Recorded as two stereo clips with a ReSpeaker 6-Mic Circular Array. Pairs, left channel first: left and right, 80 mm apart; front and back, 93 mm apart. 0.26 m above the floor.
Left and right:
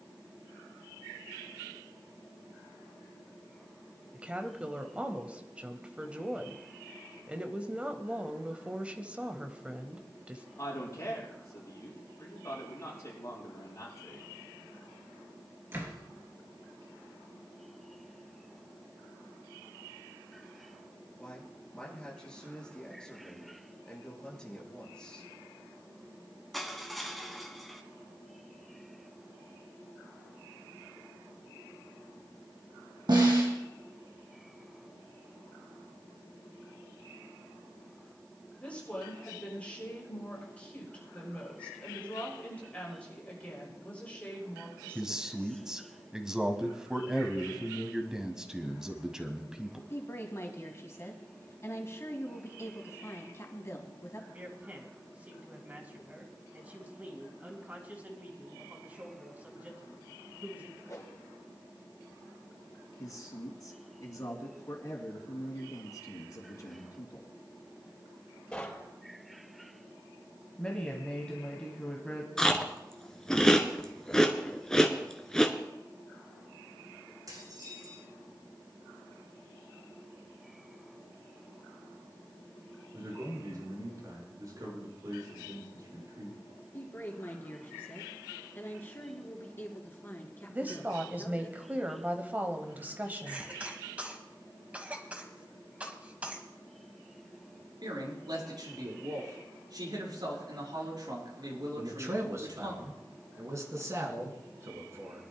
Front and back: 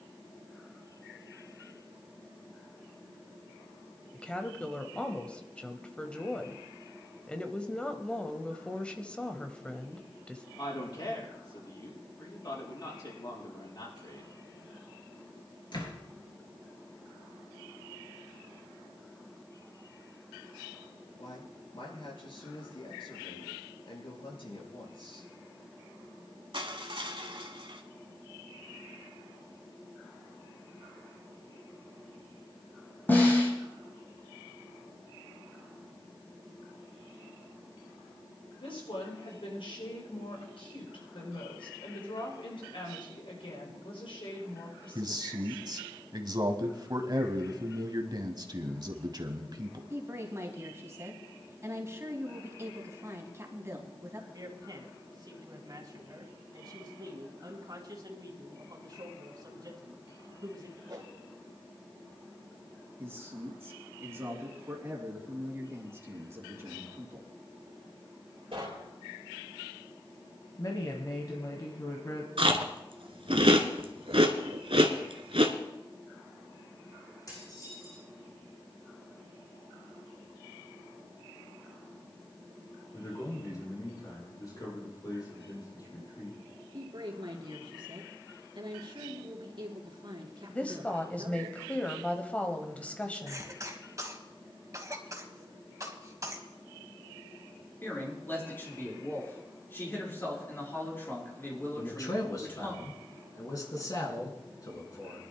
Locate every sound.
4.1 s a woman speaking: 50° right, 1.0 m
10.6 s a man speaking: 40° left, 6.5 m
15.7 s a door slam: 30° right, 3.5 m
21.2 s a man speaking: 10° left, 4 m
26.5 s crushing: straight behind, 1.3 m
33.1 s a snare drum: 70° right, 3 m
38.6 s a woman speaking: 15° left, 7.5 m
45.0 s a man speaking: 170° right, 1.4 m
49.9 s a woman speaking: 130° left, 2.5 m
54.3 s a man speaking: 155° right, 2.5 m
60.9 s a whoosh: 140° left, 2.5 m
63.0 s a man speaking: 120° left, 3 m
68.5 s knocking: 165° left, 3.5 m
70.6 s a woman speaking: 15° left, 1.5 m
72.4 s chewing: 170° left, 1.2 m
77.3 s dishes clattering: 50° right, 9 m
82.9 s a man speaking: 45° right, 7.5 m
86.7 s a woman speaking: 150° left, 3.5 m
90.5 s a woman speaking: 55° right, 1.2 m
93.3 s a cough: 155° right, 1.9 m
97.8 s a man speaking: 65° right, 4.5 m
101.8 s a man speaking: 45° right, 3 m